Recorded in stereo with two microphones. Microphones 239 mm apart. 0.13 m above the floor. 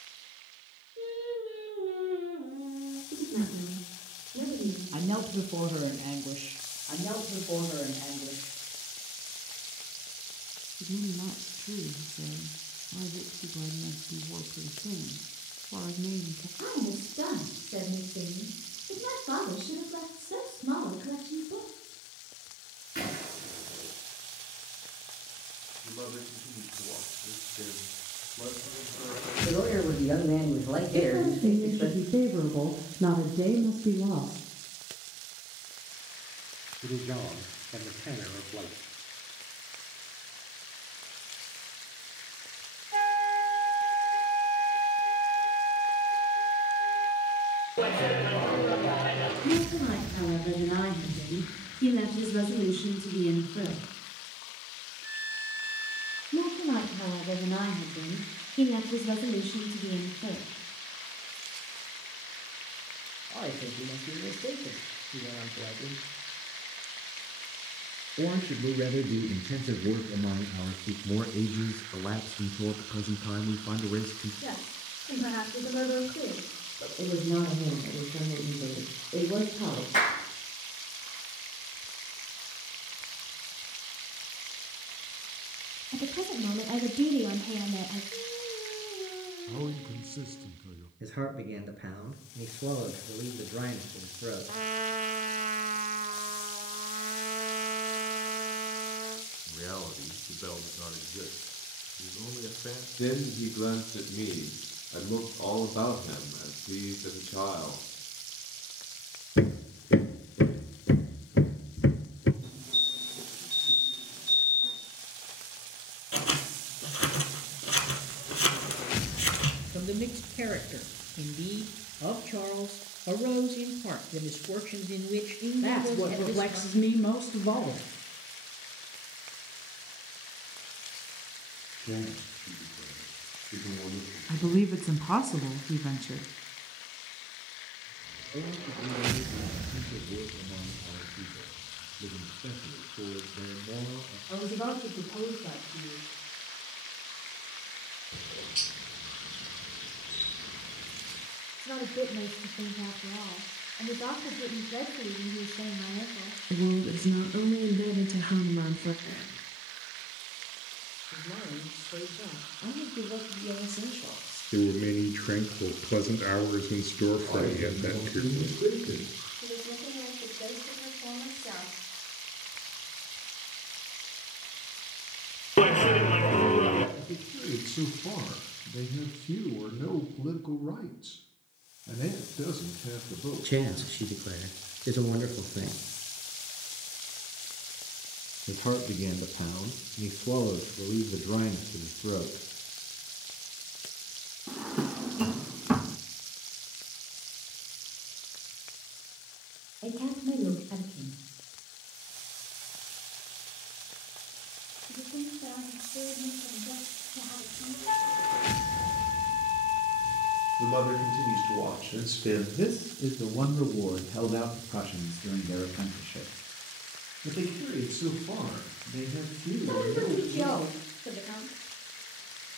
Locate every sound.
1.0 s singing: 60° right (ahead or behind), 4.5 m
3.1 s a woman speaking: 75° right (ahead or behind), 6.5 m
4.9 s a man speaking: 25° right (ahead or behind), 1.4 m
6.9 s a man speaking: 15° left (ahead or behind), 6.5 m
10.8 s a woman speaking: 10° right (ahead or behind), 1.2 m
16.6 s a woman speaking: 50° right (ahead or behind), 5 m
22.9 s a gunshot: 40° left (ahead or behind), 10 m
25.8 s a man speaking: 10° left (ahead or behind), 8 m
29.4 s a man speaking: centre (ahead or behind), 6.5 m
30.9 s a woman speaking: 15° right (ahead or behind), 2.0 m
36.8 s a man speaking: 5° right (ahead or behind), 2.5 m
42.9 s a flute: 30° right (ahead or behind), 1.0 m
47.8 s a clap: 40° left (ahead or behind), 3 m
49.4 s a woman speaking: 40° left (ahead or behind), 10 m
55.0 s a violin: 45° left (ahead or behind), 0.9 m
56.3 s a woman speaking: 25° left (ahead or behind), 3 m
63.3 s a man speaking: centre (ahead or behind), 3 m
68.2 s a man speaking: 45° right (ahead or behind), 1.7 m
71.0 s a man speaking: 5° left (ahead or behind), 1.3 m
74.4 s a woman speaking: 50° left (ahead or behind), 6 m
77.0 s a woman speaking: 5° right (ahead or behind), 4.5 m
79.9 s a clap: 30° left (ahead or behind), 8.5 m
85.9 s a woman speaking: 20° right (ahead or behind), 1.4 m
88.1 s singing: 35° left (ahead or behind), 10 m
89.5 s a man speaking: 20° right (ahead or behind), 1.2 m
91.0 s a man speaking: 50° right (ahead or behind), 2.5 m
94.5 s a trumpet: 35° right (ahead or behind), 0.6 m
99.5 s a man speaking: 5° left (ahead or behind), 1.9 m
103.0 s a man speaking: 60° left (ahead or behind), 3.5 m
109.4 s hammering: 60° left (ahead or behind), 0.5 m
112.4 s a fire alarm: 30° left (ahead or behind), 6.5 m
116.1 s scissors: 65° left (ahead or behind), 1.6 m
119.7 s a man speaking: 40° right (ahead or behind), 2 m
125.6 s a woman speaking: 50° left (ahead or behind), 2.5 m
131.8 s a man speaking: 30° left (ahead or behind), 5.5 m
134.3 s a woman speaking: centre (ahead or behind), 1.1 m
138.3 s a man speaking: 35° right (ahead or behind), 2.0 m
144.3 s a woman speaking: 10° left (ahead or behind), 8.5 m
148.1 s a bird: 65° left (ahead or behind), 0.8 m
151.6 s a woman speaking: 15° left (ahead or behind), 2 m
156.5 s a woman speaking: 40° right (ahead or behind), 1.3 m
159.0 s whispering: 55° left (ahead or behind), 3 m
161.1 s a man speaking: 10° right (ahead or behind), 2.5 m
162.6 s a woman speaking: 25° right (ahead or behind), 3.5 m
164.5 s a man speaking: 40° left (ahead or behind), 1.5 m
167.2 s a man speaking: 40° right (ahead or behind), 7.5 m
169.4 s a woman speaking: centre (ahead or behind), 9 m
175.6 s a clap: 30° left (ahead or behind), 0.9 m
177.0 s a man speaking: 20° left (ahead or behind), 2.5 m
183.4 s a man speaking: 50° right (ahead or behind), 1.7 m
188.5 s a man speaking: 30° left (ahead or behind), 1.2 m
194.5 s a drawer: 5° right (ahead or behind), 0.5 m
199.8 s a woman speaking: 10° right (ahead or behind), 7 m
204.9 s a woman speaking: 40° left (ahead or behind), 5.5 m
207.9 s a flute: 30° left (ahead or behind), 0.9 m
210.6 s a man speaking: 35° right (ahead or behind), 5 m
212.5 s a man speaking: 25° left (ahead or behind), 3 m
217.2 s a man speaking: 30° right (ahead or behind), 5 m
219.7 s a woman speaking: 30° left (ahead or behind), 4 m